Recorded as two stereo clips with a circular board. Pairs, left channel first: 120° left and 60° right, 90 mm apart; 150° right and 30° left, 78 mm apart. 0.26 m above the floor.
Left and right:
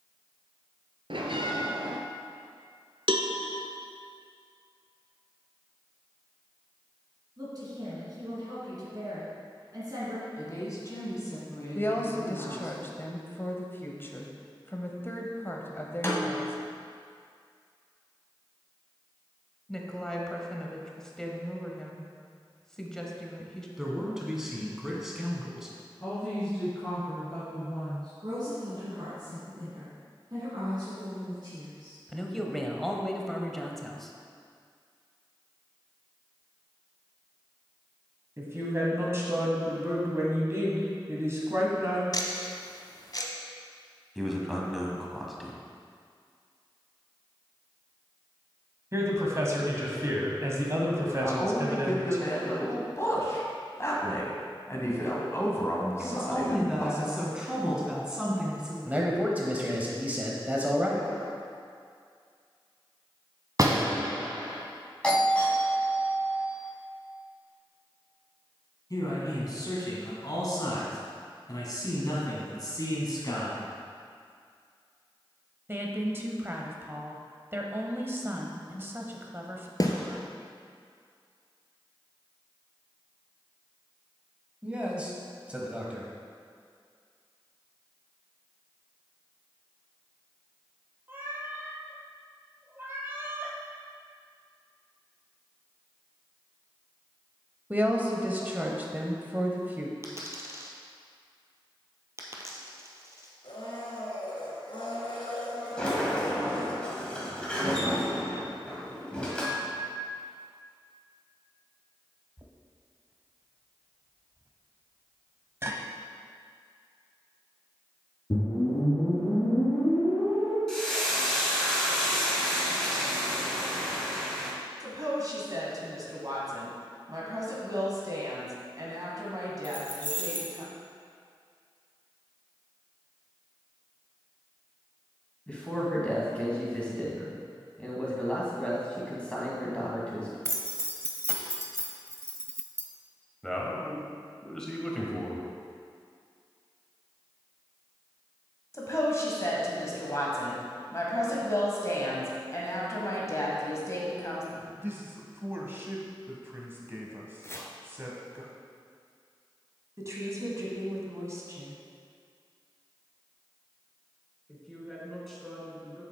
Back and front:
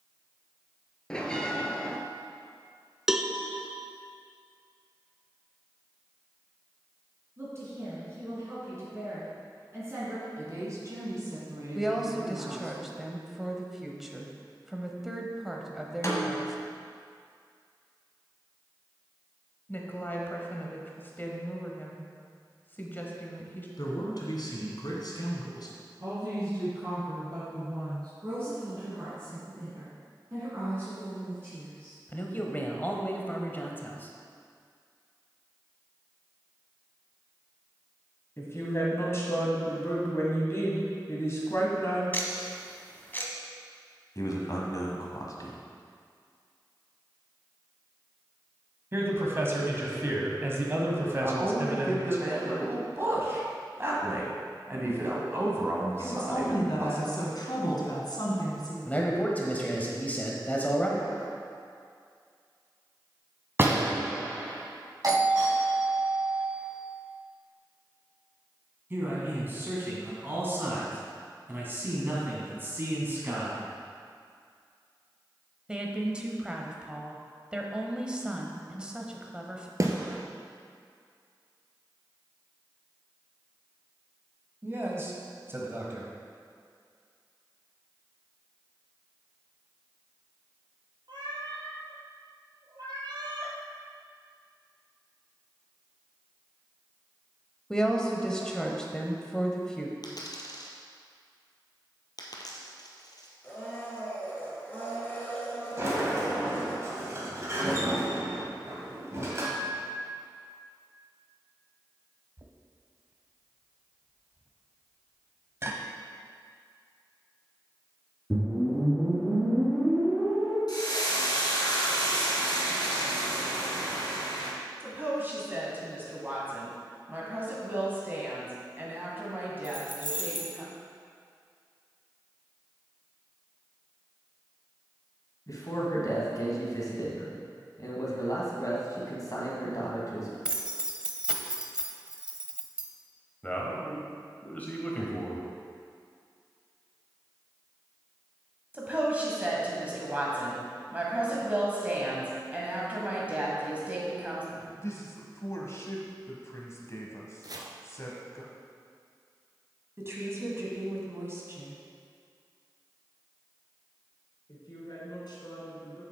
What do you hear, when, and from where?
1.1 s a bell: 70° right, 1.0 m
3.1 s a cowbell: 55° right, 0.7 m
7.4 s a woman speaking: 20° right, 2.5 m
10.4 s a woman speaking: 70° left, 2 m
11.8 s a woman speaking: 110° left, 1.0 m
16.0 s a snare drum: 175° left, 1.5 m
19.7 s a woman speaking: 165° right, 1.1 m
23.8 s a man speaking: 145° right, 1.9 m
26.0 s a woman speaking: 40° left, 2.5 m
28.2 s a woman speaking: 25° right, 2.5 m
32.1 s a man speaking: 160° right, 1.0 m
38.4 s a woman speaking: 110° right, 1.9 m
42.1 s ticking: 150° left, 1.0 m
44.1 s a man speaking: 150° right, 1.5 m
48.9 s a man speaking: 15° right, 1.6 m
51.2 s a man speaking: 75° left, 1.9 m
56.0 s a woman speaking: 140° right, 2 m
58.9 s a man speaking: 110° right, 1.1 m
63.6 s a door slam: 25° right, 1.7 m
65.0 s a doorbell: 45° left, 3 m
68.9 s a man speaking: 85° left, 2.5 m
75.7 s a woman speaking: 35° right, 1.0 m
79.8 s a snare drum: 75° left, 1.2 m
84.6 s a man speaking: 5° left, 1.5 m
91.1 s a cat meowing: 5° left, 1.4 m
97.7 s a woman speaking: 85° right, 1.0 m
100.0 s a dropped coin: 115° right, 1.4 m
103.4 s a blender: 140° left, 2.5 m
105.8 s a sliding door: 50° left, 1.9 m
112.4 s knocking: 10° right, 0.8 m
118.3 s a whoosh: 120° left, 3 m
120.7 s frying: 155° right, 3 m
124.8 s a woman speaking: 25° right, 2 m
129.6 s keys jangling: 165° right, 2.5 m
135.5 s a man speaking: 165° right, 2 m
140.4 s keys jangling: 40° right, 0.8 m
143.4 s a man speaking: 170° right, 1.4 m
148.7 s a woman speaking: 90° left, 1.8 m
154.8 s a man speaking: 115° right, 1.5 m
157.4 s chopping: 60° left, 1.0 m
160.0 s a woman speaking: 15° right, 1.8 m
164.5 s a woman speaking: 150° right, 3 m